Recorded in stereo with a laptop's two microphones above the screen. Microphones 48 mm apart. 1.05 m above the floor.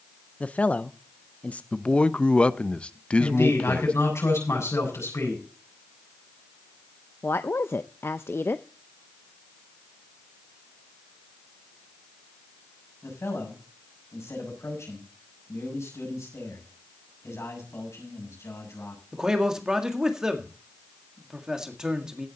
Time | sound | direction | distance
0.4 | a man speaking | 30° left (ahead or behind) | 0.9 m
1.7 | a man speaking | 25° left (ahead or behind) | 0.6 m
3.2 | a man speaking | 75° left (ahead or behind) | 7.5 m
7.2 | a woman speaking | 55° left (ahead or behind) | 0.6 m
13.0 | a man speaking | 80° left | 7 m
19.1 | a man speaking | 15° right (ahead or behind) | 1.9 m